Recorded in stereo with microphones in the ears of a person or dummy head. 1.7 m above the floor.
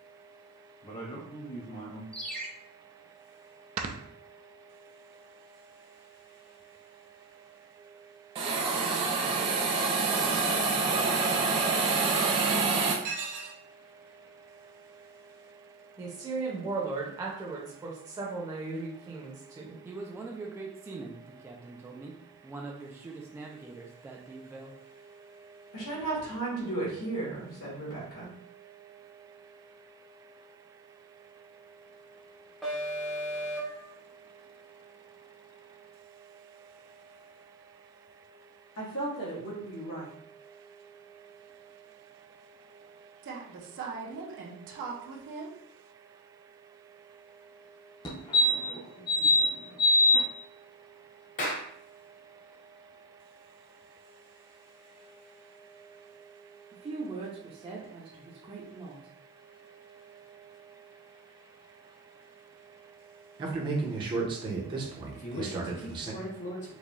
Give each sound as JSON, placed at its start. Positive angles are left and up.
{"t": 0.8, "sound": "a man speaking", "side_deg": 20, "distance_m": 0.9}
{"t": 2.1, "sound": "a ringtone", "side_deg": 5, "distance_m": 0.6}
{"t": 3.8, "sound": "snoring", "side_deg": -30, "distance_m": 0.5}
{"t": 8.3, "sound": "a hiss", "side_deg": -30, "distance_m": 0.5}
{"t": 13.1, "sound": "dishes clattering", "side_deg": -40, "distance_m": 0.9}
{"t": 16.0, "sound": "a woman speaking", "side_deg": -20, "distance_m": 0.9}
{"t": 19.9, "sound": "a man speaking", "side_deg": -15, "distance_m": 0.5}
{"t": 25.7, "sound": "a woman speaking", "side_deg": 75, "distance_m": 1.8}
{"t": 32.6, "sound": "an alarm", "side_deg": 0, "distance_m": 0.9}
{"t": 38.8, "sound": "a woman speaking", "side_deg": 80, "distance_m": 1.6}
{"t": 43.2, "sound": "a woman speaking", "side_deg": -65, "distance_m": 1.0}
{"t": 48.0, "sound": "a fire alarm", "side_deg": 20, "distance_m": 0.6}
{"t": 51.4, "sound": "a clap", "side_deg": 45, "distance_m": 0.8}
{"t": 56.7, "sound": "a woman speaking", "side_deg": -20, "distance_m": 0.7}
{"t": 63.4, "sound": "a man speaking", "side_deg": -25, "distance_m": 1.0}
{"t": 65.1, "sound": "a man speaking", "side_deg": 40, "distance_m": 1.0}